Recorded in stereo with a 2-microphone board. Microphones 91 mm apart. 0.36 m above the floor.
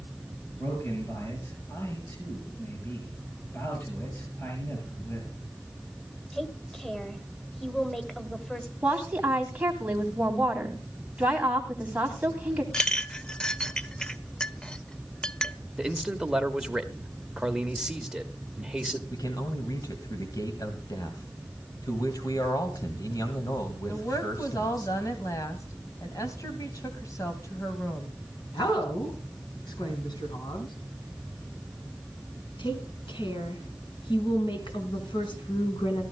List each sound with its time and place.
0.6 s a man speaking: 30° left (ahead or behind), 6.5 m
6.3 s a woman speaking: 10° left (ahead or behind), 1.5 m
8.8 s a woman speaking: 15° right (ahead or behind), 2.5 m
12.7 s a clink: 10° left (ahead or behind), 0.5 m
15.8 s a man speaking: 10° right (ahead or behind), 1.1 m
19.1 s a man speaking: 45° left (ahead or behind), 1.9 m
23.9 s a woman speaking: 40° left (ahead or behind), 1.8 m
28.5 s a woman speaking: 60° left (ahead or behind), 4 m
32.6 s a woman speaking: 75° left (ahead or behind), 3.5 m